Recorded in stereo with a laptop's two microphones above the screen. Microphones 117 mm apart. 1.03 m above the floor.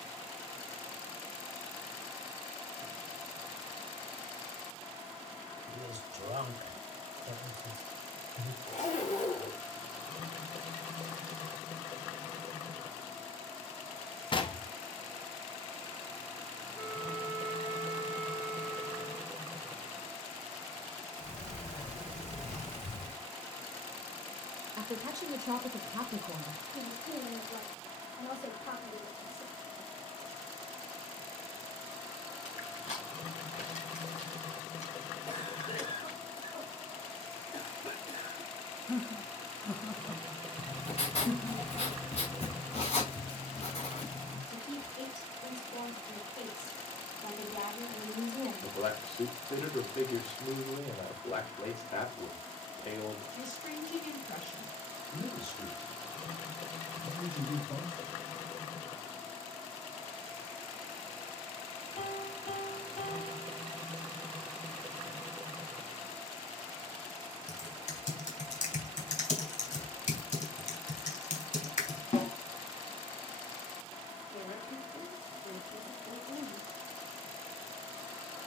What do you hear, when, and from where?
5.7 s a man speaking: 65° right (ahead or behind), 1.8 m
8.7 s a zipper: 80° left, 1.9 m
14.3 s knocking: 45° left (ahead or behind), 0.7 m
16.8 s a trumpet: 40° left (ahead or behind), 3 m
21.2 s a sliding door: 85° left, 4.5 m
24.8 s a woman speaking: 30° right (ahead or behind), 1.6 m
26.7 s a woman speaking: 55° left (ahead or behind), 3.5 m
32.5 s crushing: 70° left (ahead or behind), 4.5 m
35.3 s a cough: 50° left (ahead or behind), 3.5 m
38.9 s laughter: 10° left (ahead or behind), 1.1 m
40.6 s writing: 60° left (ahead or behind), 3.5 m
44.5 s a woman speaking: 75° left (ahead or behind), 3.5 m
48.6 s a man speaking: 60° left (ahead or behind), 2.5 m
53.3 s a woman speaking: 85° left, 2.5 m
55.1 s a man speaking: 55° left (ahead or behind), 3 m
62.0 s a piano: 75° left (ahead or behind), 1.5 m
67.5 s typing on a keyboard: 80° left, 2 m
72.1 s a snare drum: 65° left (ahead or behind), 2.5 m
74.3 s a woman speaking: 80° left, 5.5 m